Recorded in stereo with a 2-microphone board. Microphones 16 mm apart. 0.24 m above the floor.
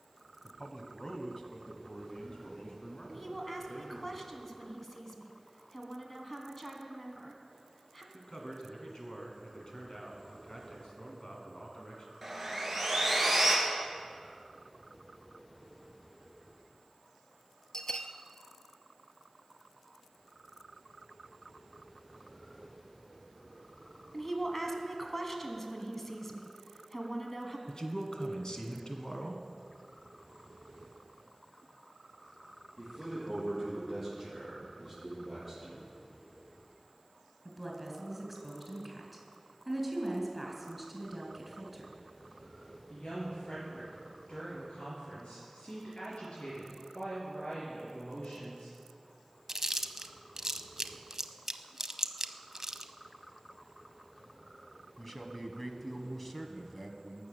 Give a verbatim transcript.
The public roads, but the Floridians will most remember. He will ask me questions when he sees me. He'll want to know how much I remember. Two cupboards in every drawer have been turned out and contents thrown about in all directions. And he will ask me questions when he sees me. He'll want to know how. But you will come and see him tomorrow? He flitted over to the desk chair and stood back still. The blood vessel is exposed in the cat, and the two ends fastened to the delicate filter. The young Frederick, during the conference, seemed agitated by a variety of emotions. We shall be a great deal more certain of that when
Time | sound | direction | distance
0.4 | a man speaking | 20° left (ahead or behind) | 1.6 m
3.1 | a woman speaking | 20° left (ahead or behind) | 2 m
8.1 | a man speaking | 50° left (ahead or behind) | 3 m
12.2 | sawing | 5° left (ahead or behind) | 3.5 m
17.7 | a bell | 50° left (ahead or behind) | 0.7 m
24.1 | a woman speaking | 20° left (ahead or behind) | 1.7 m
27.7 | a man speaking | 45° left (ahead or behind) | 1.8 m
32.8 | a man speaking | centre (ahead or behind) | 6.5 m
37.5 | a woman speaking | 5° right (ahead or behind) | 3 m
42.9 | a woman speaking | 70° left (ahead or behind) | 4.5 m
49.5 | chewing | 25° right (ahead or behind) | 0.6 m
55.0 | a man speaking | 15° left (ahead or behind) | 1.4 m